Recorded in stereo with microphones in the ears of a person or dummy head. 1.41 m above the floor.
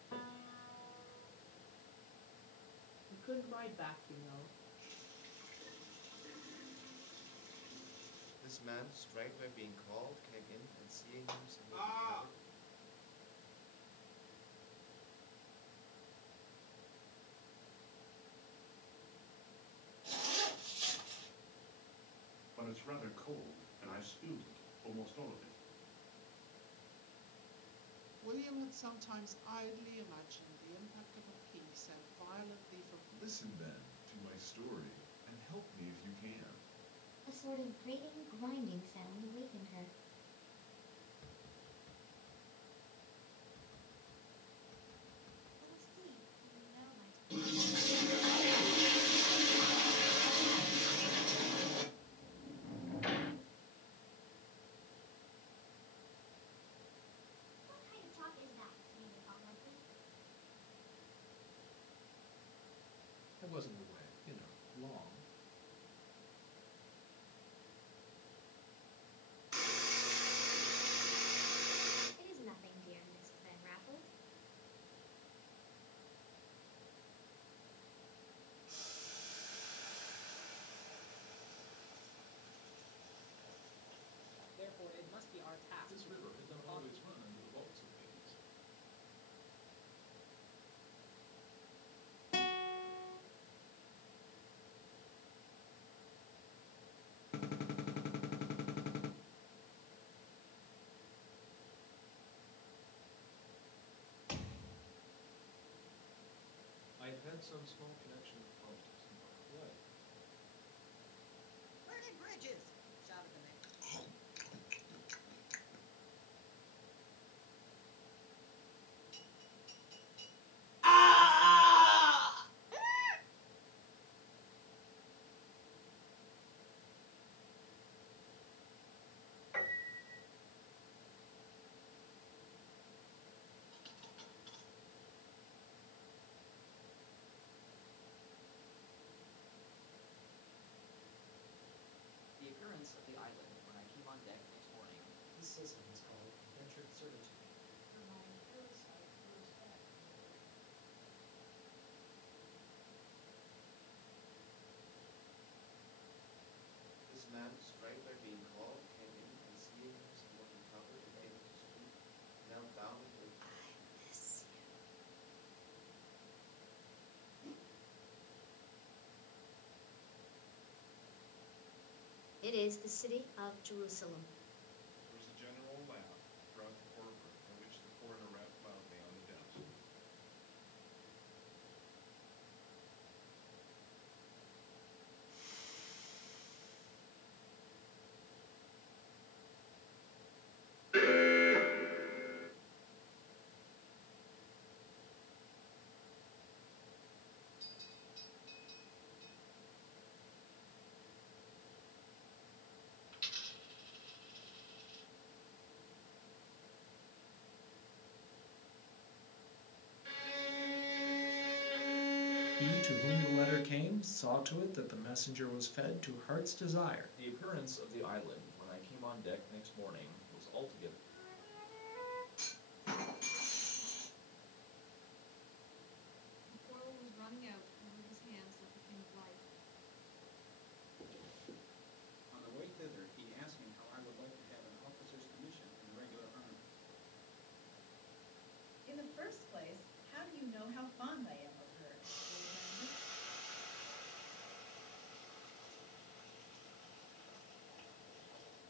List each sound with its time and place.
0.1 s a piano: 25° left (ahead or behind), 1.6 m
3.1 s a woman speaking: 45° left (ahead or behind), 0.6 m
4.8 s a running tap: 10° right (ahead or behind), 0.9 m
8.4 s a man speaking: 45° left (ahead or behind), 0.7 m
11.3 s a scream: 25° left (ahead or behind), 1.3 m
20.0 s a zipper: 35° right (ahead or behind), 1.1 m
22.6 s a man speaking: centre (ahead or behind), 1.5 m
28.2 s a woman speaking: 85° right, 0.5 m
33.1 s a man speaking: 60° right (ahead or behind), 0.9 m
37.3 s a woman speaking: 20° left (ahead or behind), 1.5 m
41.2 s tapping: 15° left (ahead or behind), 1.2 m
45.6 s a woman speaking: 60° right (ahead or behind), 0.7 m
47.3 s a toilet flushing: 10° right (ahead or behind), 2 m
51.9 s a sliding door: 5° left (ahead or behind), 0.9 m
57.7 s a woman speaking: 20° right (ahead or behind), 2.5 m
63.4 s a man speaking: 25° left (ahead or behind), 1.2 m
69.5 s a buzzer: 15° right (ahead or behind), 2.5 m
72.2 s a woman speaking: 50° left (ahead or behind), 0.7 m
78.7 s boiling: 45° right (ahead or behind), 1.2 m
84.6 s a man speaking: 35° left (ahead or behind), 0.5 m
85.9 s a man speaking: 5° left (ahead or behind), 1.6 m
92.3 s a guitar: 45° left (ahead or behind), 0.6 m
97.3 s a gunshot: 50° left (ahead or behind), 0.6 m
104.3 s a thud: 5° right (ahead or behind), 2 m
107.0 s a man speaking: 5° right (ahead or behind), 1.3 m
111.9 s a man speaking: 70° left (ahead or behind), 0.5 m
113.6 s chewing: 75° left (ahead or behind), 0.7 m
119.1 s a bell: 20° left (ahead or behind), 1.9 m
120.8 s a scream: 20° left (ahead or behind), 2 m
122.7 s a baby crying: 10° right (ahead or behind), 0.5 m
129.5 s a piano: 5° left (ahead or behind), 2.0 m
133.7 s a dropped coin: centre (ahead or behind), 2.5 m
142.4 s a man speaking: 35° left (ahead or behind), 0.7 m
145.4 s a man speaking: 35° right (ahead or behind), 1.2 m
147.9 s a woman speaking: 10° right (ahead or behind), 2 m
157.1 s a man speaking: 25° right (ahead or behind), 1.8 m
163.4 s whispering: 40° right (ahead or behind), 0.7 m
167.4 s a whoosh: 15° right (ahead or behind), 1.2 m
172.4 s a woman speaking: 70° left (ahead or behind), 0.6 m
175.1 s a man speaking: 10° left (ahead or behind), 1.5 m
179.3 s a squeak: 25° right (ahead or behind), 1.5 m
185.3 s frying: 45° left (ahead or behind), 1.1 m
190.9 s an alarm: 10° right (ahead or behind), 2.5 m
197.6 s a bell: 20° right (ahead or behind), 2 m
203.1 s a dropped coin: 15° right (ahead or behind), 3 m
210.1 s a violin: 25° right (ahead or behind), 1.9 m
212.6 s a man speaking: 60° left (ahead or behind), 0.8 m
217.2 s a man speaking: 55° left (ahead or behind), 0.7 m
221.1 s a flute: 45° left (ahead or behind), 0.9 m
222.4 s a clunk: 25° left (ahead or behind), 1.7 m
226.5 s a woman speaking: 45° left (ahead or behind), 1.0 m
231.0 s a zipper: 10° right (ahead or behind), 1.3 m
232.3 s a man speaking: 25° right (ahead or behind), 1.4 m
238.9 s a woman speaking: centre (ahead or behind), 2 m
242.0 s boiling: 15° left (ahead or behind), 1.8 m